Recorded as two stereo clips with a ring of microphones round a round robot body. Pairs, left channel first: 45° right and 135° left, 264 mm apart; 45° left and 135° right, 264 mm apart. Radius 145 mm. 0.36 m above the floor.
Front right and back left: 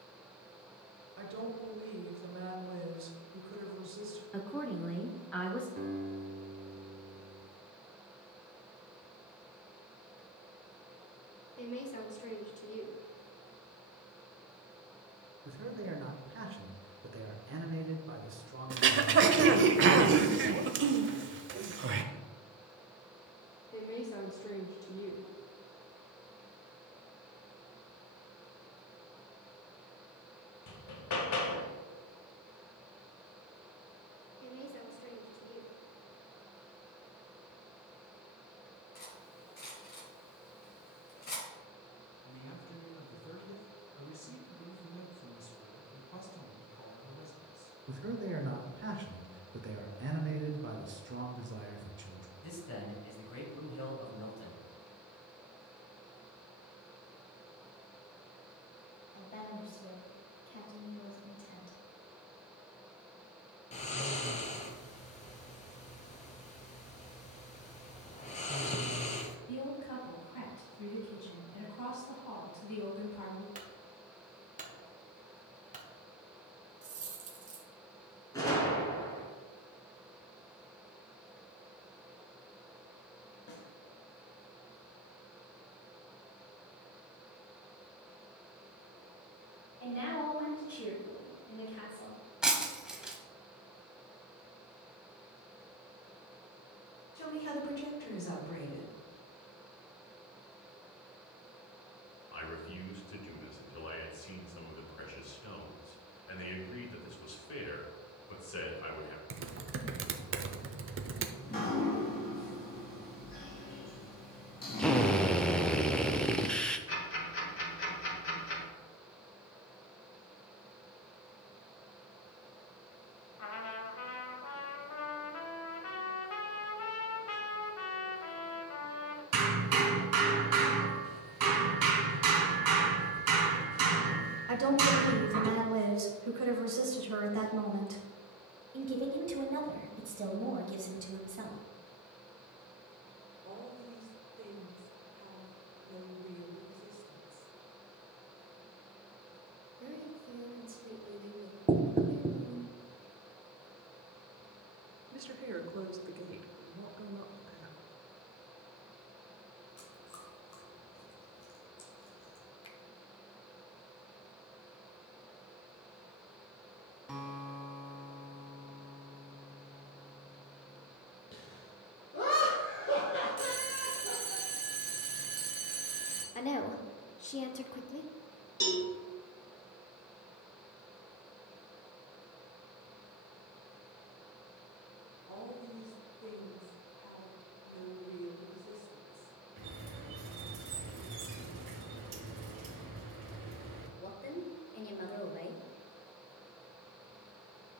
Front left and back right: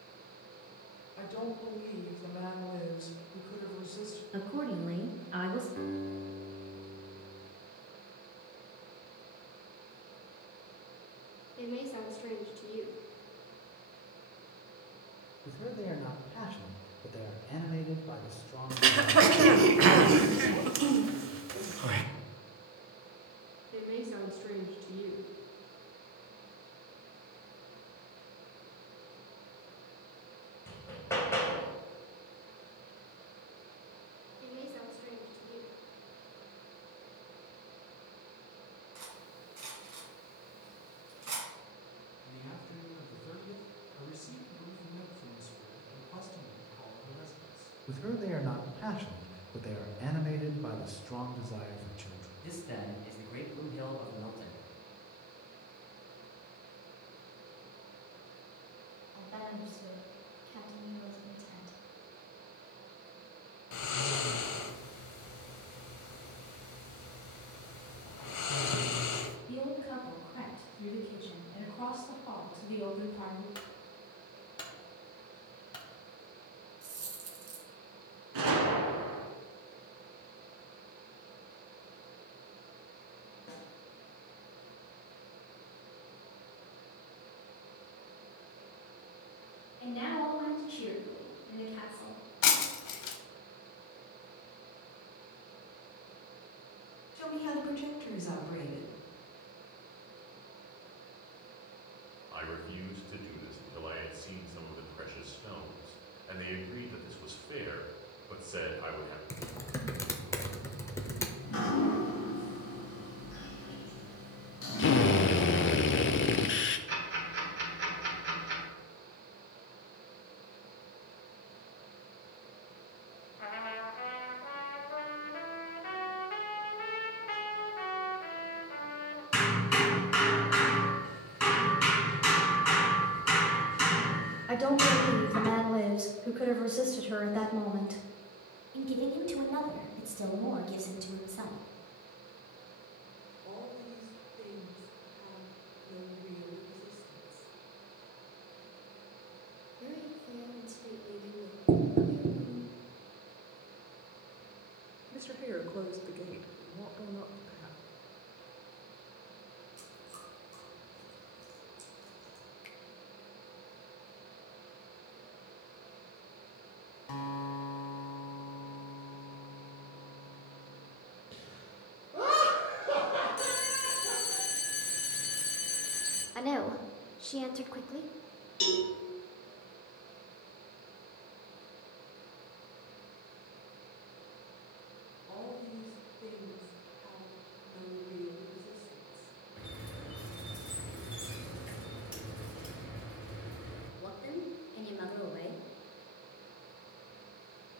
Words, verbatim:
I don't believe the man lives who could have resisted. Accordingly, I was... It may sound strange to you. With her they are not passionate, but they are animated by the strong... It may sound strange to you. With her they are not passionate, but they are animated by the strong desire for children. This, then, is the great Blue Hill of Milton. And that understood, Captain Nemo's intent. The old couple crept through the kitchen and across the hall to the open parlor. And now all went cheerfully in the castle. Show me how the projector is operated. I refused to do this until I had seen some of the precious stones, and they agreed that this was fair, but said I would have to. I don't believe the man lives who could have resisted her at that moment. In giving him to another, it still more gives him to himself. All these things have no real existence. Very fair and stately they look. Mister Hare closed the gate and walked on up the path. I know, she answered quickly. All these things have no real existence. What then? And your mother away?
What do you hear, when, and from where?
1.2 s a woman speaking: 100° left, 2 m
4.3 s a woman speaking: 125° right, 1.1 m
5.8 s a guitar: 175° right, 1.1 m
11.6 s a woman speaking: 5° right, 1.6 m
15.4 s a man speaking: 105° left, 1.4 m
18.7 s throat clearing: straight behind, 0.8 m
23.7 s a woman speaking: 120° right, 1.1 m
30.7 s hammering: 35° right, 1.2 m
34.4 s a woman speaking: 95° right, 2.5 m
39.0 s cutlery clinking: 100° right, 3 m
42.2 s a man speaking: 25° left, 3.5 m
47.9 s a man speaking: 135° left, 1.6 m
52.4 s a man speaking: 10° right, 2.5 m
59.1 s a woman speaking: 105° right, 3 m
63.7 s snoring: 20° left, 0.9 m
69.5 s a woman speaking: 25° right, 2.5 m
73.5 s a clunk: 105° left, 1.5 m
76.8 s a dropped coin: 160° right, 1.8 m
78.3 s a gunshot: 125° right, 1.9 m
83.5 s a snare drum: straight ahead, 1.3 m
89.8 s a woman speaking: 5° left, 2.5 m
92.4 s breaking glass: 50° left, 1.0 m
97.2 s a woman speaking: 10° left, 4 m
102.3 s a man speaking: 65° right, 2 m
109.3 s typing on a keyboard: 120° left, 0.8 m
111.4 s dripping: 10° left, 3 m
114.8 s a drill: 40° left, 0.7 m
116.9 s ticking: 85° right, 3.5 m
123.4 s a trumpet: 15° right, 1.1 m
129.3 s hammering: 130° left, 3 m
134.5 s a woman speaking: 140° left, 1.8 m
138.7 s a woman speaking: 165° right, 2 m
143.4 s a woman speaking: straight behind, 1.8 m
149.8 s a woman speaking: 175° left, 1.7 m
151.7 s knocking: 165° right, 0.6 m
155.1 s a woman speaking: 145° left, 1.1 m
159.8 s chewing: 70° right, 2.5 m
162.6 s a finger snap: 10° left, 1.1 m
167.1 s a guitar: 50° left, 1.2 m
171.3 s laughter: 70° right, 1.9 m
173.4 s a bell: 100° left, 0.9 m
176.3 s a woman speaking: 40° right, 0.9 m
178.6 s a cowbell: 35° left, 2.5 m
185.3 s a woman speaking: 40° right, 3.5 m
189.6 s a squeak: 140° left, 2.5 m
194.0 s a woman speaking: 10° left, 1.3 m